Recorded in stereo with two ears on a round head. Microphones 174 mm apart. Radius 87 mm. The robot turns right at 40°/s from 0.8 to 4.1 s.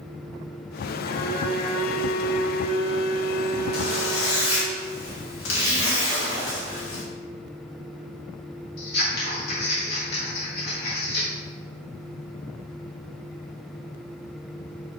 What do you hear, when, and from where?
1.0 s a violin: 30° left, 1.8 m; by 4.7 s 155° left, 1.8 m
3.7 s a zipper: 75° left (ahead or behind), 2 m
8.8 s scissors: 55° left (ahead or behind), 2.5 m